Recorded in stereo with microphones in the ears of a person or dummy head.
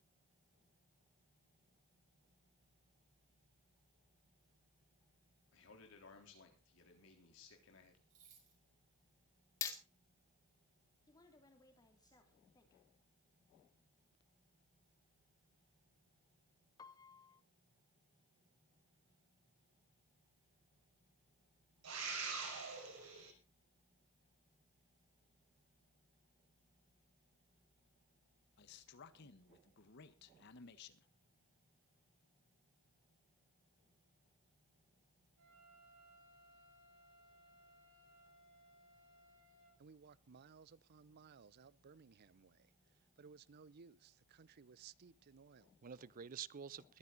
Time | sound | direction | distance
5.5 | a man speaking | 75° left (ahead or behind) | 4 m
8.1 | keys jangling | 45° right (ahead or behind) | 6 m
9.6 | hammering | 20° left (ahead or behind) | 1.9 m
11.1 | a woman speaking | 25° left (ahead or behind) | 3 m
16.8 | a piano | 20° left (ahead or behind) | 0.9 m
21.8 | a scream | 80° right | 6.5 m
28.6 | a man speaking | 60° left (ahead or behind) | 1.4 m
35.4 | a flute | 80° right | 8.5 m
39.8 | a man speaking | 60° right (ahead or behind) | 0.8 m
45.8 | a man speaking | 50° right (ahead or behind) | 0.7 m